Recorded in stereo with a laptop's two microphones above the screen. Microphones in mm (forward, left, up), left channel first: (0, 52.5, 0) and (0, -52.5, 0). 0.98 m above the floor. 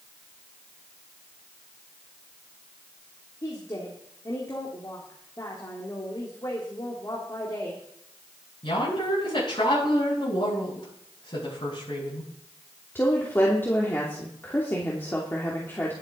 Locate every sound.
3.4 s a woman speaking: 30° left (ahead or behind), 2 m
8.6 s a woman speaking: 50° left (ahead or behind), 9 m
12.9 s a woman speaking: 20° left (ahead or behind), 2.5 m